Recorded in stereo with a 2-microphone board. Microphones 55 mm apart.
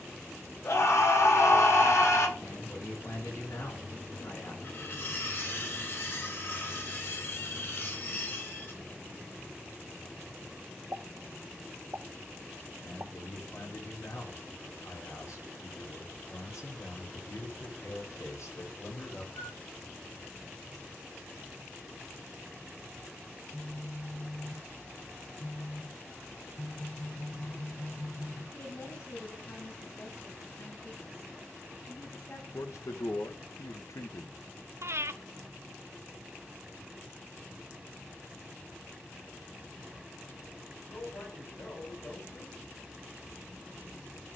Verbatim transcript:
What do you plan to do now? I asked. And what do you plan to do now? I asked eagerly, glancing down at the beautiful pale face that glimmered up. Towards the door, he retreated.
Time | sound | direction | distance
0.7 | a scream | 60° left (ahead or behind) | 3.5 m
2.4 | a man speaking | 65° left (ahead or behind) | 6.5 m
4.6 | cutlery clinking | 45° left (ahead or behind) | 3 m
10.9 | a pop | 55° right (ahead or behind) | 0.9 m
12.8 | a man speaking | 70° left (ahead or behind) | 4 m
19.4 | a flute | 80° left | 3.5 m
23.3 | a phone buzzing | 70° left (ahead or behind) | 2.5 m
28.5 | a woman speaking | 60° left (ahead or behind) | 7.5 m
32.5 | a man speaking | 75° left (ahead or behind) | 1.4 m
34.8 | breathing | 60° right (ahead or behind) | 0.8 m
40.9 | a man speaking | 65° left (ahead or behind) | 6 m